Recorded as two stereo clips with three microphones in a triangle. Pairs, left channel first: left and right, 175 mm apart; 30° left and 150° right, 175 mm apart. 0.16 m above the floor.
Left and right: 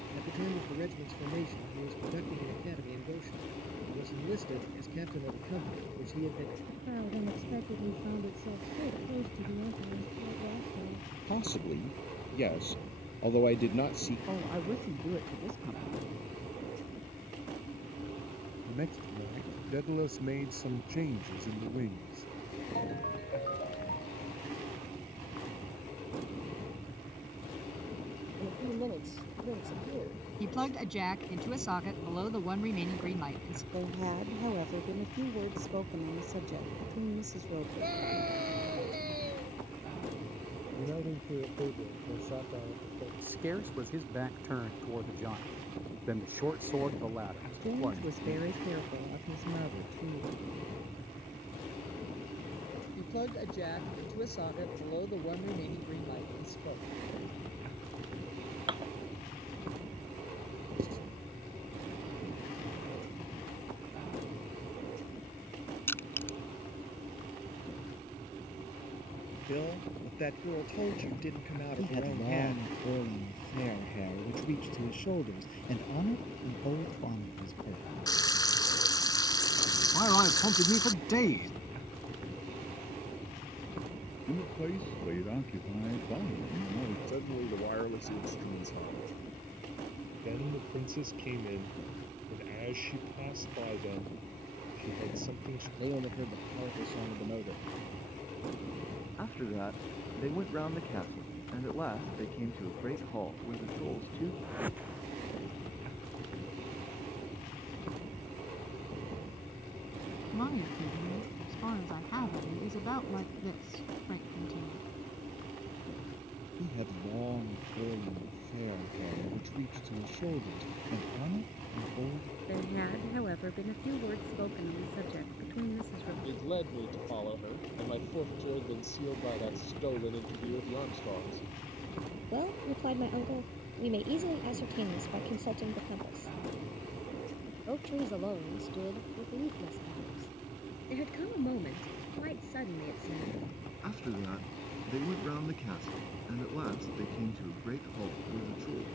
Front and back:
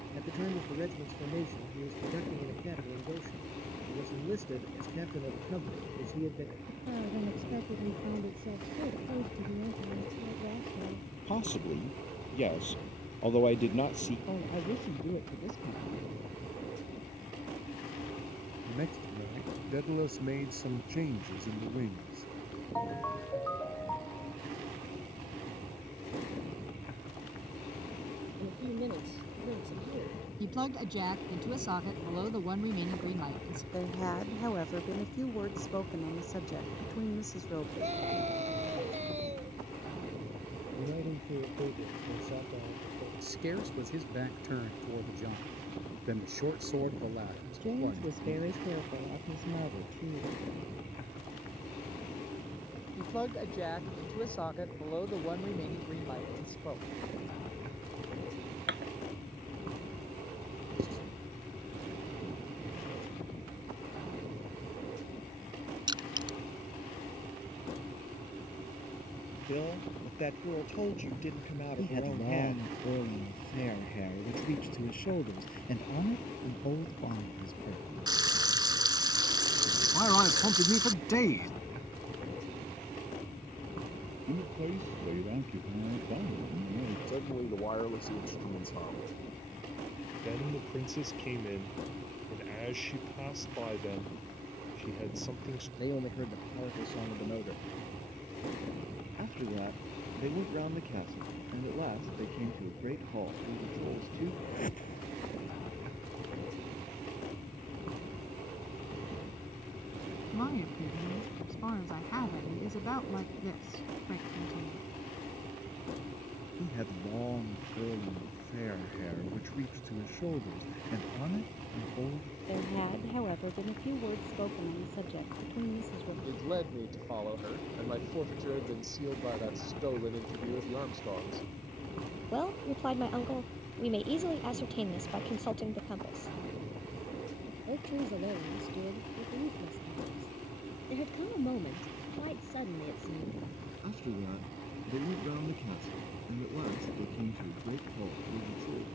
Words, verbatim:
At the time of the regiment's formation, he was conducting an academy in Goshen. He was enlisted as captain of the company, which he had been... The crowd unexpectedly found itself so close to the Emperor quite rashly. Possibly, yes, although I did not see... Oh, I wish you'd do it to this company. The next night, Daedalus made some changes in the wings. In a few minutes, Prince appeared. He plugged a jack into a socket below the one remaining green light. And there had, however, been a few words spoken on the subject between Missus Roper. The night into at daybreak, they sat down at the table. Scarce was his back turned toward the giant than the short sword of the latter was James plunged. was very careful of his mother, too. He plugged a jack into a socket below the one remaining green light and spoke. Bill, what that girl told you didn't come out of her own head. He had long, curling, fair hair which reached to his shoulders, and on it an old bonnet was perched. Fire eyes haunted me for days. In the place they'd occupied by him the night. Suddenly the wireless instruments hummed. Then the princess came in, and as she passed by them, she had something... They only heard the powerful song of the motor. After that, they went round the castle, and at last they came to a great hall where the trolls too... My opinion, as far as I have any, is about like this, Frank continued. He had long, curling, fair hair which reached to his shoulders, and on it an old... There had, however, been a few words spoken on the subject between Missus Roper. It led me to follow her, and my forfeiture had been sealed by that stolen interview with the Armstrongs. Well, replied my uncle, we may easily ascertain this by consulting the compass. The oak trees alone stood with leafless boughs. There had come a moment, quite suddenly it seemed. After that, they went round the castle, and at last they came to a great hall where the troll...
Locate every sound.
0.1 s a man speaking: 75° right
6.7 s a woman speaking: 115° right
11.2 s a man speaking: 75° left
14.3 s a man speaking: 15° right
18.7 s a man speaking: 120° right
22.8 s a ringtone: 110° left
28.4 s a woman speaking: 160° right
30.4 s a woman speaking: 175° right
33.7 s a woman speaking: 40° right
37.8 s a scream: 105° right
40.8 s a man speaking: 165° right
43.2 s a man speaking: 170° right
47.6 s a woman speaking: 110° right
53.0 s a woman speaking: 115° left
58.7 s dishes clattering: 155° right
60.8 s writing: 120° right
65.9 s crushing: 160° left
69.5 s a man speaking: 70° left
71.8 s a man speaking: 55° left
78.1 s frying: 150° left
79.9 s a man speaking: 65° left
84.3 s a man speaking: 170° left
87.1 s a man speaking: 90° left
90.2 s a man speaking: 60° right
95.8 s a man speaking: 35° right
99.2 s a man speaking: 170° left
104.4 s a whoosh: 10° right
110.3 s a woman speaking: 70° left
116.6 s a man speaking: 45° right
122.5 s a woman speaking: 85° left
126.2 s a man speaking: 140° left
132.3 s a woman speaking: 55° right
137.6 s a woman speaking: straight behind
140.9 s a woman speaking: 75° left
143.8 s a man speaking: 175° right